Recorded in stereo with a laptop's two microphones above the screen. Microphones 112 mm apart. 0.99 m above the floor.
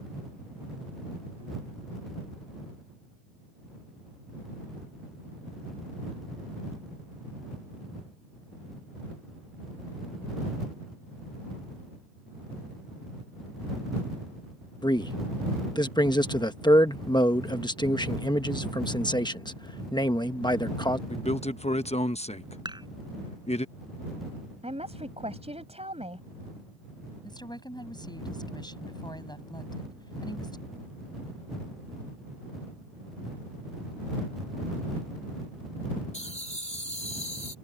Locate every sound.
14.8 s a man speaking: 40° left (ahead or behind)
21.1 s a man speaking: 65° left (ahead or behind)
22.6 s dishes clattering: 40° right (ahead or behind)
24.6 s a woman speaking: 60° right (ahead or behind)
27.2 s a woman speaking: 35° left (ahead or behind)
36.1 s laughter: 75° left (ahead or behind)